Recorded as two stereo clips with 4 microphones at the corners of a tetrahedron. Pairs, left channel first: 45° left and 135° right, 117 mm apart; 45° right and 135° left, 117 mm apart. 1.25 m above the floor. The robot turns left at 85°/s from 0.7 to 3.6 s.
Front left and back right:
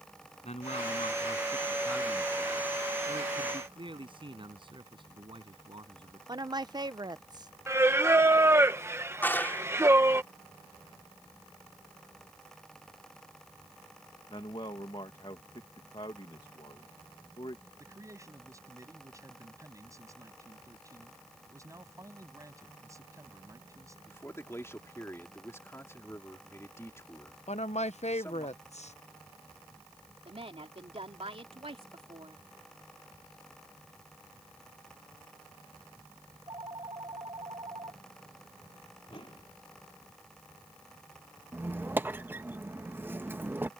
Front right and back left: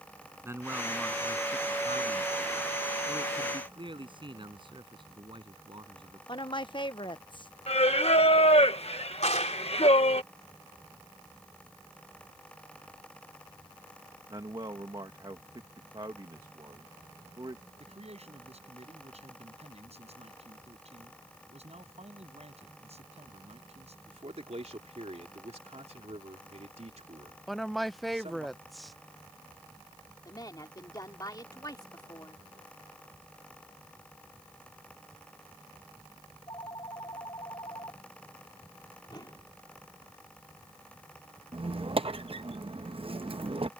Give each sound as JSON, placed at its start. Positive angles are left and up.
{"t": 0.4, "sound": "a man speaking", "azimuth_deg": 65}
{"t": 6.3, "sound": "a woman speaking", "azimuth_deg": -85}
{"t": 7.7, "sound": "singing", "azimuth_deg": -65}
{"t": 9.2, "sound": "a clap", "azimuth_deg": -30}
{"t": 14.3, "sound": "a man speaking", "azimuth_deg": 85}
{"t": 17.8, "sound": "a man speaking", "azimuth_deg": 160}
{"t": 24.1, "sound": "a man speaking", "azimuth_deg": 115}
{"t": 27.5, "sound": "a woman speaking", "azimuth_deg": 45}
{"t": 30.2, "sound": "a woman speaking", "azimuth_deg": -100}
{"t": 36.3, "sound": "a phone ringing", "azimuth_deg": -90}
{"t": 39.1, "sound": "a whoosh", "azimuth_deg": 5}
{"t": 41.5, "sound": "a squeak", "azimuth_deg": 160}